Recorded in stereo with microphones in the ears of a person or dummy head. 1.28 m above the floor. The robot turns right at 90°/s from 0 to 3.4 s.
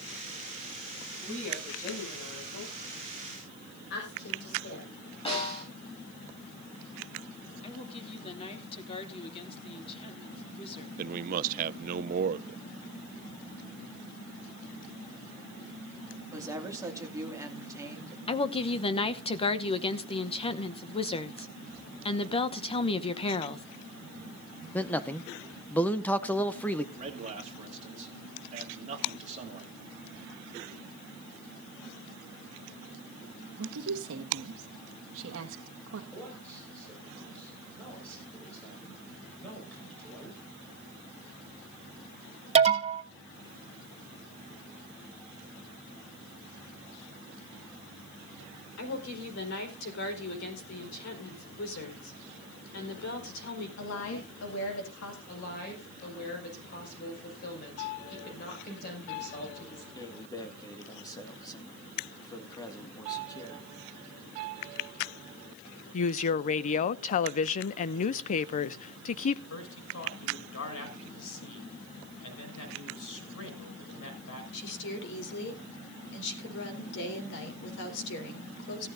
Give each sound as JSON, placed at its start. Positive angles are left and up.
{"t": 1.2, "sound": "a woman speaking", "azimuth_deg": -35, "distance_m": 7.5}
{"t": 3.9, "sound": "a woman speaking", "side_deg": 70, "distance_m": 5.5}
{"t": 5.2, "sound": "a snare drum", "side_deg": 35, "distance_m": 8.0}
{"t": 7.6, "sound": "a woman speaking", "side_deg": 30, "distance_m": 3.0}
{"t": 11.0, "sound": "a man speaking", "side_deg": -50, "distance_m": 0.5}
{"t": 16.3, "sound": "a woman speaking", "side_deg": -10, "distance_m": 2.5}
{"t": 18.3, "sound": "a woman speaking", "side_deg": 30, "distance_m": 0.9}
{"t": 24.7, "sound": "a man speaking", "side_deg": 10, "distance_m": 0.7}
{"t": 26.9, "sound": "a man speaking", "side_deg": -35, "distance_m": 2.5}
{"t": 33.6, "sound": "a woman speaking", "side_deg": -80, "distance_m": 1.3}
{"t": 36.1, "sound": "a man speaking", "side_deg": 10, "distance_m": 5.0}
{"t": 42.5, "sound": "an alarm", "side_deg": -30, "distance_m": 2.0}
{"t": 48.8, "sound": "a woman speaking", "side_deg": 75, "distance_m": 4.5}
{"t": 53.8, "sound": "a woman speaking", "side_deg": 85, "distance_m": 2.0}
{"t": 55.3, "sound": "a woman speaking", "side_deg": 55, "distance_m": 6.0}
{"t": 60.0, "sound": "a man speaking", "side_deg": 20, "distance_m": 1.9}
{"t": 65.9, "sound": "a woman speaking", "side_deg": 45, "distance_m": 0.6}
{"t": 69.5, "sound": "a man speaking", "side_deg": 75, "distance_m": 5.5}
{"t": 74.5, "sound": "a woman speaking", "side_deg": 65, "distance_m": 3.5}